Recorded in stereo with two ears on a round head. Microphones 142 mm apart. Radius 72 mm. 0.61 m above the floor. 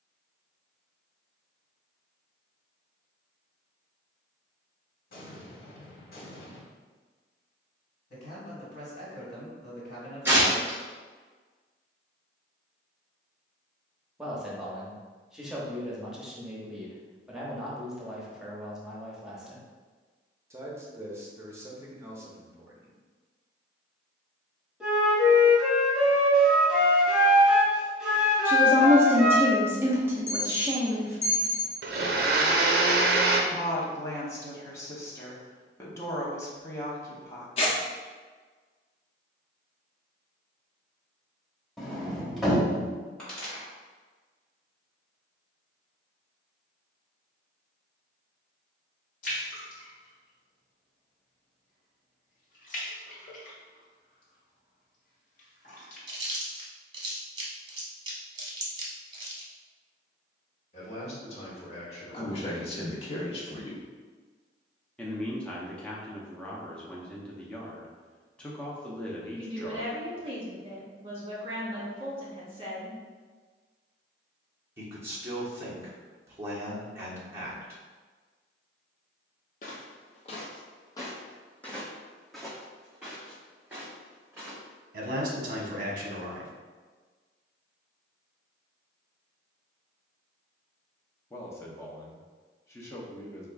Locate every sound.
5.1 s an explosion: 60° left (ahead or behind), 1.0 m
8.1 s a man speaking: 55° left (ahead or behind), 1.8 m
10.2 s tearing paper: 15° right (ahead or behind), 1.5 m
14.2 s a man speaking: 5° right (ahead or behind), 0.7 m
20.5 s a man speaking: 15° right (ahead or behind), 0.7 m
24.8 s a flute: 5° right (ahead or behind), 1.4 m
28.4 s a woman speaking: 15° right (ahead or behind), 0.6 m
30.3 s an alarm: 45° left (ahead or behind), 0.8 m
31.8 s a blender: 65° right (ahead or behind), 0.6 m
33.5 s a woman speaking: 20° left (ahead or behind), 0.9 m
37.6 s tearing paper: 40° left (ahead or behind), 0.7 m
41.8 s a sliding door: centre (ahead or behind), 0.8 m
43.2 s a pop: 5° left (ahead or behind), 1.8 m
49.2 s a splash: 55° left (ahead or behind), 1.3 m
56.1 s chewing: 25° right (ahead or behind), 0.9 m
60.7 s a man speaking: 40° left (ahead or behind), 1.3 m
62.1 s a man speaking: 35° left (ahead or behind), 1.1 m
65.0 s a man speaking: 5° left (ahead or behind), 0.5 m
69.2 s a woman speaking: 35° right (ahead or behind), 1.3 m
74.8 s a man speaking: 15° right (ahead or behind), 1.2 m
79.6 s footsteps: 55° left (ahead or behind), 0.9 m; by 84.6 s 15° right (ahead or behind), 2.5 m
84.9 s a man speaking: 55° right (ahead or behind), 0.9 m
91.3 s a man speaking: 20° left (ahead or behind), 0.6 m